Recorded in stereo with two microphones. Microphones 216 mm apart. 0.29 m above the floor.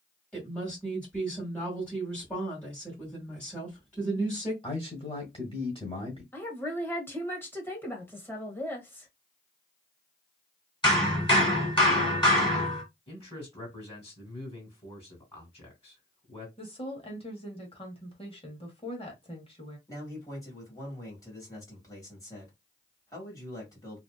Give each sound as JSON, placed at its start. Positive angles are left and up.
{"t": 0.3, "sound": "a woman speaking", "side_deg": 5, "distance_m": 1.9}
{"t": 4.6, "sound": "a man speaking", "side_deg": 20, "distance_m": 1.3}
{"t": 6.3, "sound": "a woman speaking", "side_deg": 10, "distance_m": 1.2}
{"t": 10.8, "sound": "hammering", "side_deg": 20, "distance_m": 1.9}
{"t": 13.1, "sound": "a man speaking", "side_deg": 20, "distance_m": 2.0}
{"t": 16.6, "sound": "a woman speaking", "side_deg": 25, "distance_m": 1.4}
{"t": 19.9, "sound": "a man speaking", "side_deg": 15, "distance_m": 1.9}